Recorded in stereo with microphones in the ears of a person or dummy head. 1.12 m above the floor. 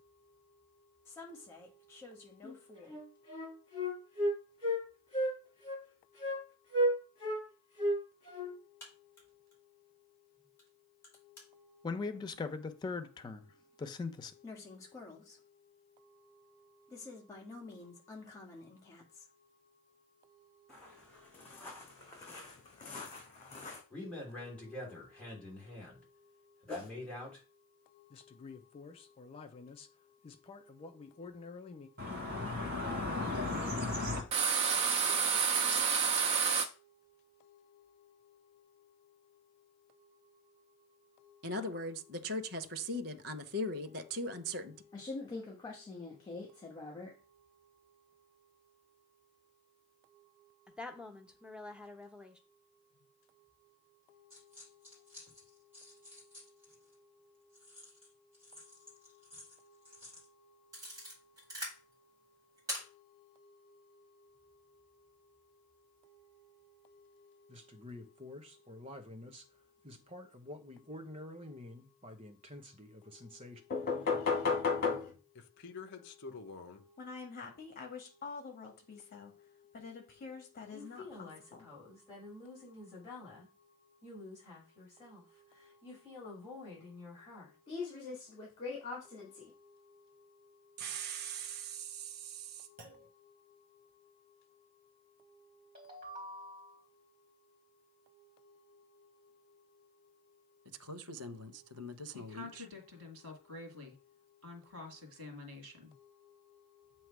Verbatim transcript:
Some say it shows you're no fool. When we have discovered the third term, the synthesis. Nursing squirrels. This is by no means uncommon in cats. Three men ran together, hand in hand, and they made out. This degree of force or liveliness is part of what we ordinarily mean. In other words, the church has proceeded on the theory that two uncertainties. I shouldn't think of questioning it, Kate, said Robert. At that moment, Marilla had a revelation. This degree of force or liveliness is part of what we ordinarily mean by the intensity of a sensation. If Peter had stood alone... When I am happy, I wish all the world to be so, but it appears that is not possible. You feel, I suppose, that in losing Isabella, you lose half yourself. You feel a void in your heart. These resisted with great obstinacy. Its close resemblance to the medicinal leech. He contradicted himself gravely on cross-examination.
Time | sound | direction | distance
1.1 | a woman speaking | 10° left (ahead or behind) | 1.7 m
2.4 | a flute | 20° left (ahead or behind) | 6 m
8.8 | a crack | 10° left (ahead or behind) | 2.5 m
11.8 | a man speaking | 20° left (ahead or behind) | 0.8 m
14.4 | a woman speaking | 15° left (ahead or behind) | 2.0 m
20.7 | footsteps | centre (ahead or behind) | 3 m
23.9 | a man speaking | 5° left (ahead or behind) | 3 m
26.7 | a whoosh | 5° left (ahead or behind) | 4.5 m
28.1 | a man speaking | 30° left (ahead or behind) | 0.8 m
32.0 | a bird | 50° right (ahead or behind) | 1.4 m
34.3 | frying | 35° right (ahead or behind) | 0.5 m
41.4 | a woman speaking | 50° right (ahead or behind) | 0.7 m
44.9 | a woman speaking | 20° left (ahead or behind) | 1.3 m
50.7 | a woman speaking | 5° right (ahead or behind) | 0.9 m
54.3 | a dropped coin | 15° right (ahead or behind) | 2.5 m
60.7 | a camera shutter | 15° right (ahead or behind) | 2 m
67.5 | a man speaking | 30° right (ahead or behind) | 0.9 m
73.7 | knocking | 45° left (ahead or behind) | 1.8 m
75.3 | a man speaking | 55° left (ahead or behind) | 0.8 m
77.0 | a woman speaking | 40° left (ahead or behind) | 1.8 m
80.7 | a woman speaking | 20° left (ahead or behind) | 4.5 m
87.7 | a woman speaking | 25° left (ahead or behind) | 2.5 m
90.8 | a hiss | 50° right (ahead or behind) | 0.8 m
92.8 | a clunk | 45° right (ahead or behind) | 0.9 m
95.8 | a ringtone | 35° right (ahead or behind) | 2 m
100.7 | a man speaking | 75° right (ahead or behind) | 0.6 m
102.1 | a woman speaking | 70° right (ahead or behind) | 1.7 m